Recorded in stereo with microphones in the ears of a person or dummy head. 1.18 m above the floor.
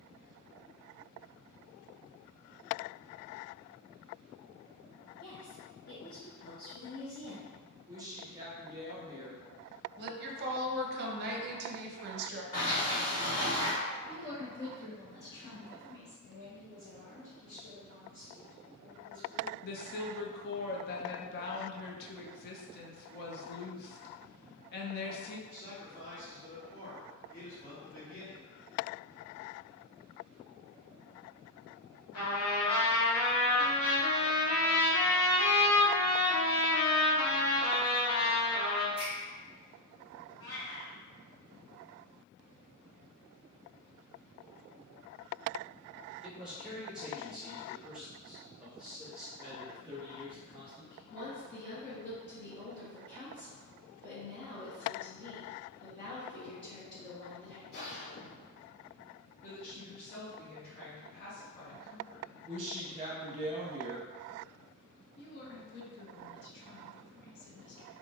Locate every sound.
5.2 s a woman speaking: 20° left (ahead or behind), 0.6 m
7.9 s a woman speaking: 15° right (ahead or behind), 0.6 m
10.0 s a woman speaking: 55° right (ahead or behind), 0.6 m
12.5 s a sliding door: 35° left (ahead or behind), 1.2 m
14.1 s a woman speaking: 50° left (ahead or behind), 1.4 m
16.2 s a woman speaking: 35° left (ahead or behind), 0.8 m
19.6 s a woman speaking: 50° left (ahead or behind), 0.6 m
25.5 s a man speaking: 45° left (ahead or behind), 1.1 m
32.1 s a trumpet: 70° left (ahead or behind), 1.1 m
39.0 s a finger snap: 25° left (ahead or behind), 1.2 m
40.4 s a cat meowing: 70° left (ahead or behind), 1.6 m
46.2 s a man speaking: centre (ahead or behind), 1.0 m
49.4 s a man speaking: 30° right (ahead or behind), 1.0 m
51.1 s a woman speaking: 30° left (ahead or behind), 1.1 m
57.7 s a whoosh: 55° left (ahead or behind), 1.8 m
59.4 s a woman speaking: 30° left (ahead or behind), 0.9 m
62.5 s a woman speaking: 35° right (ahead or behind), 1.1 m
65.2 s a woman speaking: 45° left (ahead or behind), 0.6 m